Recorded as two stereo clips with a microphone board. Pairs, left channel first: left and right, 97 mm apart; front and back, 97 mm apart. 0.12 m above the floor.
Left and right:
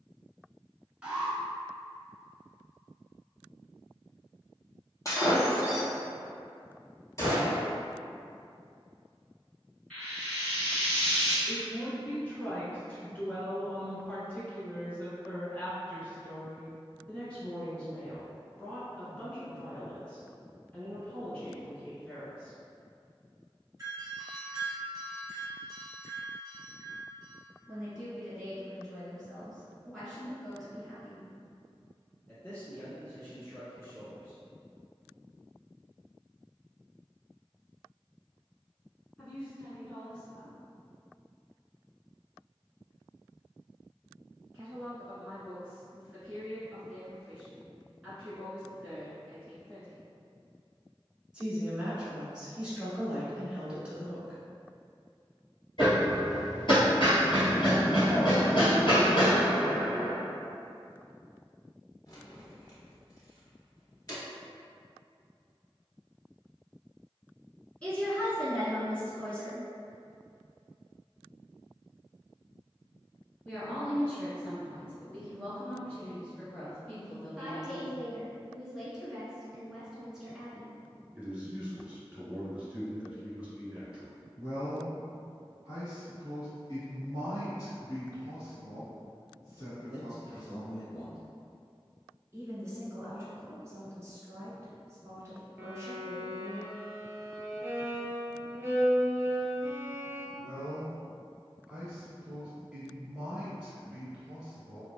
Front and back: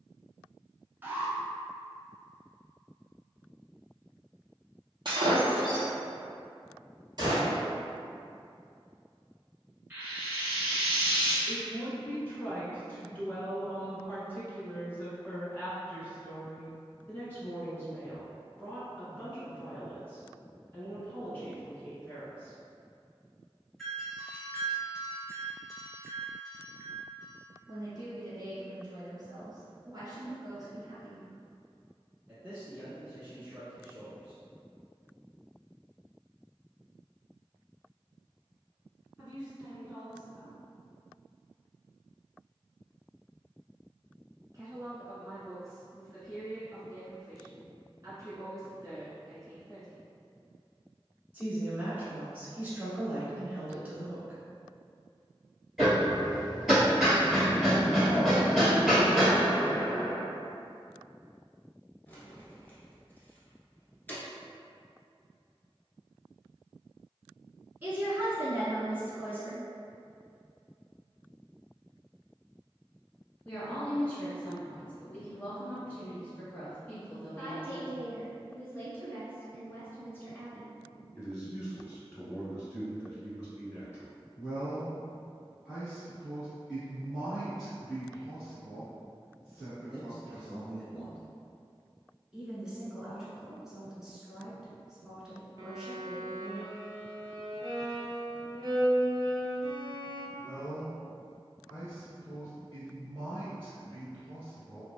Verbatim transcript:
It would be trite to dwell on the particulars of her after-story. The next morning's mail brought a bunch of violets and an apology from Kate Ferris. When they do get a day to enjoy themselves, why shouldn't the ghost be happy? At this, the young physician shrugged his shoulders. Have you studied all this well? Catalogue of my books with the period of their completion, up to August the third, eighteen thirty. Seizing a matchbox, he struck a light and held it to the hook. Is your husband at home, Missus Cloister? We are all immature at some points, but we can welcome opportunities for growth, painful though they Five may days be. later, he was laid to rest in Westminster Abbey. It is useless to warn the student that he must be natural. Well, I suppose it might be possible, said the Let us pick as long as we want. Even the single outer coat was often striped, spotted, or checkered in blue. Well, I suppose it might be possible,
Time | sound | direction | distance
1.0 | an alarm | 150° right | 0.8 m
5.0 | breaking glass | 145° left | 1.1 m
7.2 | a gunshot | 145° left | 1.4 m
9.9 | frying | 160° left | 1.6 m
11.5 | a woman speaking | 35° left | 1.2 m
17.1 | a woman speaking | 35° left | 1.5 m
23.8 | a doorbell | 80° right | 1.6 m
27.7 | a woman speaking | straight behind | 1.8 m
32.3 | a man speaking | 130° left | 1.3 m
39.2 | a woman speaking | 145° left | 1.4 m
44.5 | a woman speaking | 165° right | 1.7 m
51.3 | a woman speaking | 145° right | 1.0 m
55.8 | hammering | 95° left | 1.8 m
62.1 | keys jangling | 65° left | 1.0 m
67.8 | a woman speaking | 145° left | 1.1 m
73.5 | a woman speaking | 50° left | 1.5 m
77.4 | a woman speaking | 5° right | 1.2 m
81.2 | a man speaking | 20° right | 1.2 m
84.3 | a man speaking | 95° left | 1.4 m
89.9 | a man speaking | 105° left | 1.6 m
92.3 | a woman speaking | 100° right | 1.1 m
95.6 | a violin | 145° right | 0.5 m
100.4 | a man speaking | 5° left | 1.1 m